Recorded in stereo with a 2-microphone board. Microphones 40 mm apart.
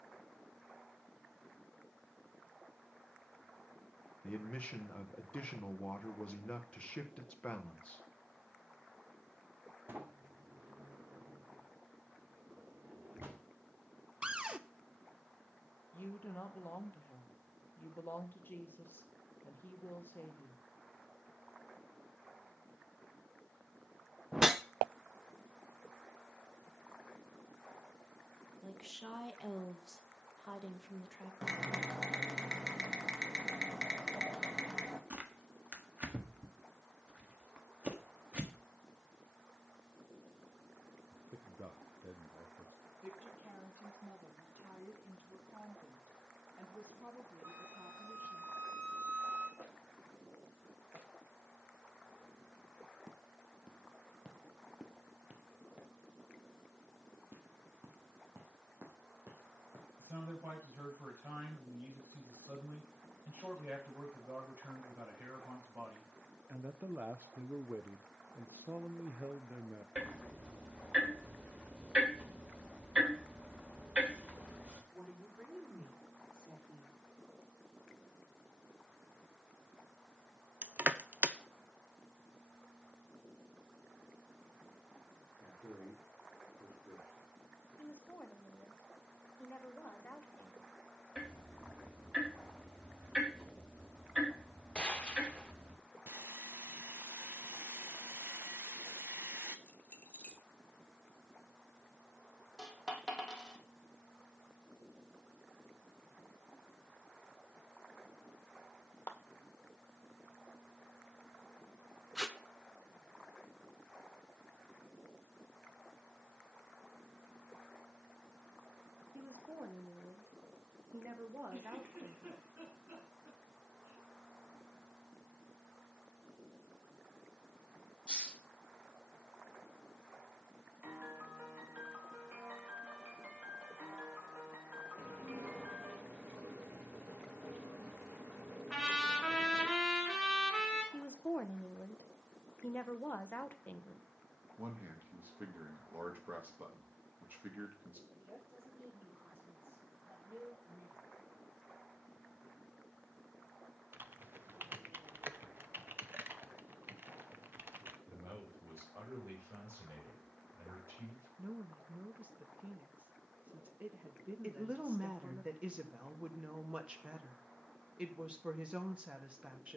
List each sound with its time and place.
4.2 s a man speaking: 30° left (ahead or behind), 1.1 m
9.9 s a sliding door: 65° right (ahead or behind), 2 m
14.2 s a cupboard door: 25° right (ahead or behind), 0.6 m
15.9 s a woman speaking: 50° left (ahead or behind), 1.3 m
24.3 s a whoosh: 15° right (ahead or behind), 0.6 m
28.6 s a woman speaking: centre (ahead or behind), 1.7 m
31.4 s typing on a keyboard: 10° right (ahead or behind), 1.9 m
35.1 s tearing paper: 35° right (ahead or behind), 1.4 m
41.1 s a man speaking: 50° right (ahead or behind), 1.0 m
43.0 s a woman speaking: 35° right (ahead or behind), 2 m
47.4 s a flute: 50° right (ahead or behind), 5.5 m
49.6 s footsteps: 45° right (ahead or behind), 4.5 m; by 51.1 s 50° right (ahead or behind), 5.5 m
53.1 s footsteps: 10° left (ahead or behind), 1.6 m; by 59.9 s 65° right (ahead or behind), 3.5 m
60.0 s a man speaking: 65° right (ahead or behind), 5.5 m
66.5 s a man speaking: 40° right (ahead or behind), 0.7 m
70.0 s ticking: 30° right (ahead or behind), 2.5 m
74.9 s a woman speaking: 25° right (ahead or behind), 5 m
80.6 s crushing: 45° right (ahead or behind), 0.7 m
85.4 s a man speaking: 65° right (ahead or behind), 4 m
87.8 s a woman speaking: 40° left (ahead or behind), 2.5 m
91.2 s ticking: 25° right (ahead or behind), 3.5 m
94.8 s a gunshot: 25° left (ahead or behind), 1.2 m
96.1 s sawing: 60° right (ahead or behind), 0.9 m
99.7 s keys jangling: 35° left (ahead or behind), 1.2 m
102.6 s a dropped coin: 15° right (ahead or behind), 2.5 m
109.1 s a clap: 60° left (ahead or behind), 1.2 m
112.2 s tape being pulled: 5° right (ahead or behind), 0.9 m
119.1 s a woman speaking: 60° right (ahead or behind), 1.6 m
121.5 s a giggle: 60° right (ahead or behind), 3.5 m
128.1 s a hiss: 25° left (ahead or behind), 1.2 m
130.8 s a piano: 35° right (ahead or behind), 1.7 m
135.0 s dishes clattering: 40° right (ahead or behind), 3 m
138.7 s a trumpet: 10° right (ahead or behind), 5 m
140.9 s a woman speaking: 40° left (ahead or behind), 1.0 m
144.6 s a man speaking: 50° right (ahead or behind), 2.5 m
148.1 s a woman speaking: 55° right (ahead or behind), 4.5 m
153.9 s typing on a keyboard: 60° right (ahead or behind), 0.7 m
158.1 s a man speaking: 75° right (ahead or behind), 5 m
161.4 s a woman speaking: 45° right (ahead or behind), 1.4 m
164.4 s a woman speaking: 25° right (ahead or behind), 1.8 m